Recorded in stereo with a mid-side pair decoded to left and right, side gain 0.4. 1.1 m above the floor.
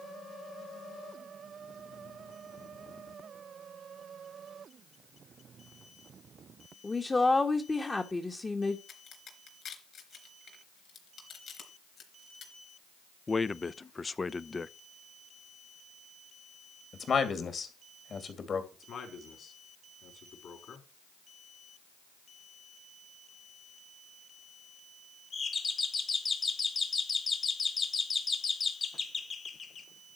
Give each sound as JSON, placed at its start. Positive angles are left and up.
{"t": 6.8, "sound": "a woman speaking", "azimuth_deg": 25, "distance_m": 1.2}
{"t": 8.9, "sound": "a crack", "azimuth_deg": 65, "distance_m": 3.5}
{"t": 13.3, "sound": "a man speaking", "azimuth_deg": 30, "distance_m": 0.6}
{"t": 16.9, "sound": "a man speaking", "azimuth_deg": 55, "distance_m": 2.5}
{"t": 18.7, "sound": "a man speaking", "azimuth_deg": 60, "distance_m": 4.0}
{"t": 25.3, "sound": "a doorbell", "azimuth_deg": 45, "distance_m": 1.7}